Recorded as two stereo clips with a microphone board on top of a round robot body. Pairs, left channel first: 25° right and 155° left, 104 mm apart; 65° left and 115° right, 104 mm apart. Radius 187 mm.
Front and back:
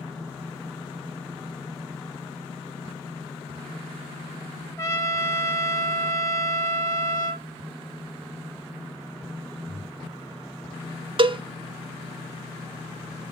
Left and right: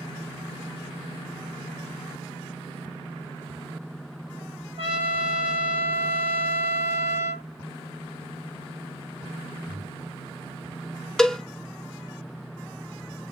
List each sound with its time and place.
4.8 s a trumpet: 85° right, 1.7 m
9.7 s breathing: 40° right, 0.8 m
11.2 s a cowbell: 150° left, 0.6 m